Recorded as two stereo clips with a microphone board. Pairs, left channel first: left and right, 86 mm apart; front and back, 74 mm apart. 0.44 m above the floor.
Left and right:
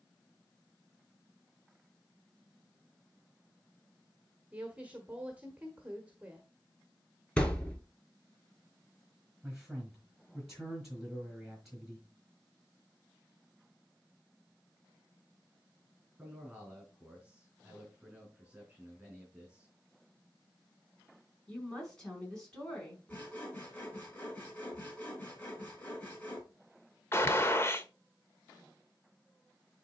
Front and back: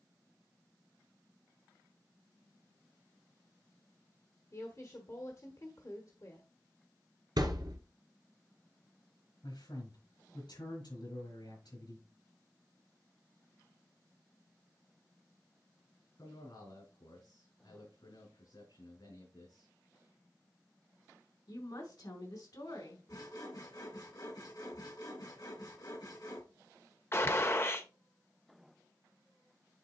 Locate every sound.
4.5 s a woman speaking: 20° right, 1.3 m
7.4 s a thud: 165° left, 1.6 m
9.4 s a man speaking: 5° right, 6 m
16.2 s a man speaking: 10° right, 5.5 m
21.5 s a woman speaking: 10° left, 4.5 m
23.1 s sawing: 20° left, 3.5 m
27.1 s a gunshot: 40° left, 0.9 m